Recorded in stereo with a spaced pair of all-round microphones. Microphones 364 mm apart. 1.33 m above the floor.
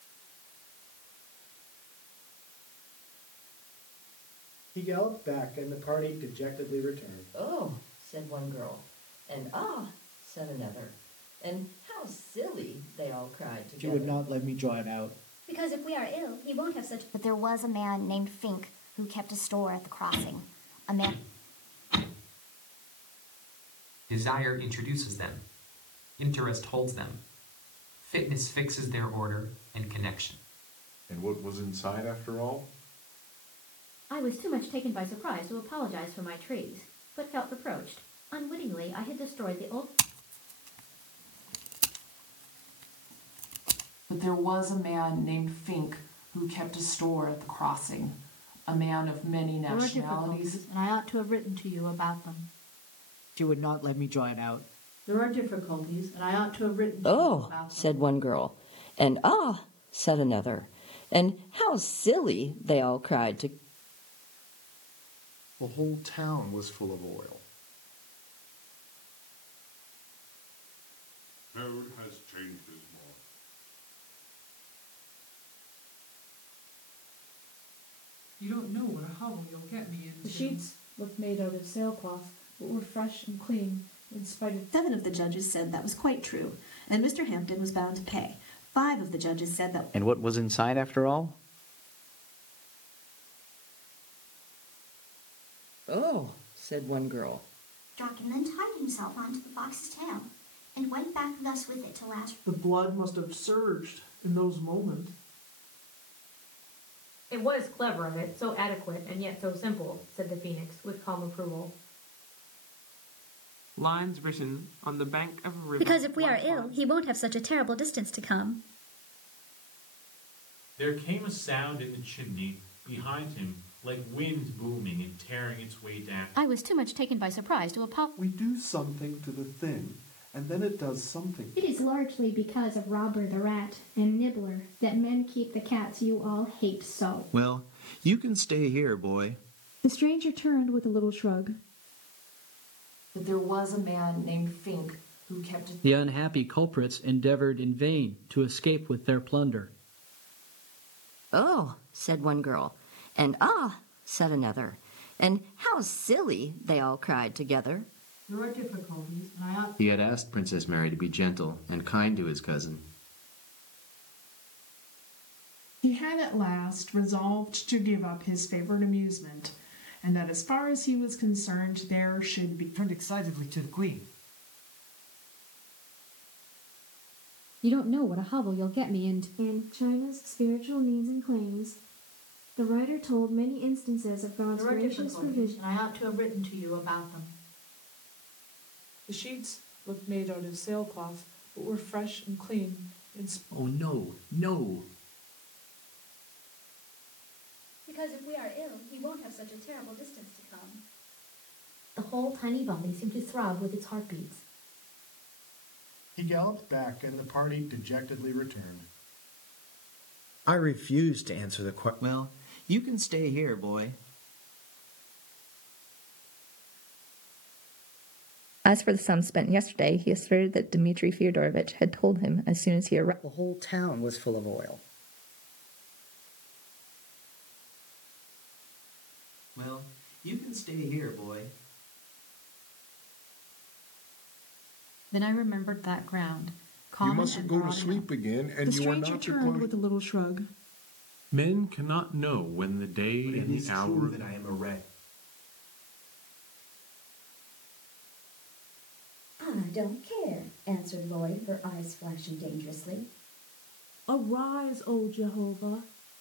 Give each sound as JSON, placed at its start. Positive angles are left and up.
{"t": 4.8, "sound": "a man speaking", "side_deg": 30, "distance_m": 6.0}
{"t": 7.3, "sound": "a woman speaking", "side_deg": -15, "distance_m": 6.0}
{"t": 13.8, "sound": "a man speaking", "side_deg": -20, "distance_m": 1.9}
{"t": 15.5, "sound": "a woman speaking", "side_deg": 20, "distance_m": 5.5}
{"t": 17.1, "sound": "a woman speaking", "side_deg": 70, "distance_m": 0.9}
{"t": 20.1, "sound": "a whoosh", "side_deg": -65, "distance_m": 3.0}
{"t": 24.1, "sound": "a man speaking", "side_deg": -90, "distance_m": 3.0}
{"t": 31.1, "sound": "a man speaking", "side_deg": 5, "distance_m": 4.5}
{"t": 34.1, "sound": "a woman speaking", "side_deg": 5, "distance_m": 3.0}
{"t": 40.0, "sound": "scissors", "side_deg": -80, "distance_m": 0.6}
{"t": 44.1, "sound": "a woman speaking", "side_deg": 80, "distance_m": 3.0}
{"t": 49.7, "sound": "a woman speaking", "side_deg": 60, "distance_m": 1.7}
{"t": 53.4, "sound": "a man speaking", "side_deg": 55, "distance_m": 0.7}
{"t": 55.1, "sound": "a woman speaking", "side_deg": 35, "distance_m": 3.5}
{"t": 57.0, "sound": "a woman speaking", "side_deg": 15, "distance_m": 0.6}
{"t": 65.6, "sound": "a man speaking", "side_deg": 70, "distance_m": 1.4}
{"t": 71.5, "sound": "a man speaking", "side_deg": 80, "distance_m": 4.0}
{"t": 78.4, "sound": "a woman speaking", "side_deg": 45, "distance_m": 7.0}
{"t": 80.2, "sound": "a woman speaking", "side_deg": 25, "distance_m": 2.5}
{"t": 84.7, "sound": "a woman speaking", "side_deg": 65, "distance_m": 2.5}
{"t": 89.9, "sound": "a man speaking", "side_deg": 5, "distance_m": 0.5}
{"t": 95.9, "sound": "a woman speaking", "side_deg": -25, "distance_m": 1.2}
{"t": 98.0, "sound": "a woman speaking", "side_deg": 65, "distance_m": 5.0}
{"t": 102.5, "sound": "a woman speaking", "side_deg": -75, "distance_m": 1.6}
{"t": 107.3, "sound": "a woman speaking", "side_deg": 10, "distance_m": 5.5}
{"t": 113.8, "sound": "a woman speaking", "side_deg": -50, "distance_m": 1.1}
{"t": 115.8, "sound": "a woman speaking", "side_deg": -35, "distance_m": 0.8}
{"t": 120.8, "sound": "a man speaking", "side_deg": 40, "distance_m": 5.5}
{"t": 126.4, "sound": "a woman speaking", "side_deg": -75, "distance_m": 0.8}
{"t": 128.2, "sound": "a man speaking", "side_deg": 5, "distance_m": 3.0}
{"t": 131.6, "sound": "a woman speaking", "side_deg": 50, "distance_m": 2.0}
{"t": 137.3, "sound": "a man speaking", "side_deg": -50, "distance_m": 0.5}
{"t": 139.8, "sound": "a woman speaking", "side_deg": 50, "distance_m": 0.6}
{"t": 143.2, "sound": "a woman speaking", "side_deg": 40, "distance_m": 7.0}
{"t": 145.8, "sound": "a man speaking", "side_deg": -40, "distance_m": 0.5}
{"t": 151.3, "sound": "a woman speaking", "side_deg": -50, "distance_m": 0.5}
{"t": 158.3, "sound": "a woman speaking", "side_deg": 50, "distance_m": 7.0}
{"t": 159.8, "sound": "a man speaking", "side_deg": 50, "distance_m": 1.2}
{"t": 165.8, "sound": "a woman speaking", "side_deg": 70, "distance_m": 2.5}
{"t": 172.8, "sound": "a man speaking", "side_deg": -65, "distance_m": 1.5}
{"t": 177.6, "sound": "a woman speaking", "side_deg": -15, "distance_m": 1.3}
{"t": 179.4, "sound": "a woman speaking", "side_deg": -45, "distance_m": 1.5}
{"t": 184.6, "sound": "a woman speaking", "side_deg": 50, "distance_m": 5.0}
{"t": 189.1, "sound": "a woman speaking", "side_deg": 0, "distance_m": 4.0}
{"t": 193.5, "sound": "a man speaking", "side_deg": 40, "distance_m": 1.7}
{"t": 197.9, "sound": "a woman speaking", "side_deg": 25, "distance_m": 6.5}
{"t": 202.0, "sound": "a woman speaking", "side_deg": -5, "distance_m": 5.5}
{"t": 206.2, "sound": "a man speaking", "side_deg": 80, "distance_m": 1.8}
{"t": 210.5, "sound": "a man speaking", "side_deg": 35, "distance_m": 0.8}
{"t": 212.0, "sound": "a man speaking", "side_deg": -60, "distance_m": 0.8}
{"t": 218.7, "sound": "a woman speaking", "side_deg": -25, "distance_m": 0.5}
{"t": 223.2, "sound": "a man speaking", "side_deg": 30, "distance_m": 0.8}
{"t": 229.6, "sound": "a man speaking", "side_deg": 80, "distance_m": 4.0}
{"t": 235.1, "sound": "a woman speaking", "side_deg": 70, "distance_m": 1.5}
{"t": 237.0, "sound": "a man speaking", "side_deg": 30, "distance_m": 1.0}
{"t": 238.7, "sound": "a woman speaking", "side_deg": 50, "distance_m": 1.2}
{"t": 241.3, "sound": "a man speaking", "side_deg": -45, "distance_m": 0.9}
{"t": 243.2, "sound": "a man speaking", "side_deg": 50, "distance_m": 3.5}
{"t": 249.4, "sound": "a woman speaking", "side_deg": 25, "distance_m": 6.0}
{"t": 254.1, "sound": "a woman speaking", "side_deg": 40, "distance_m": 0.8}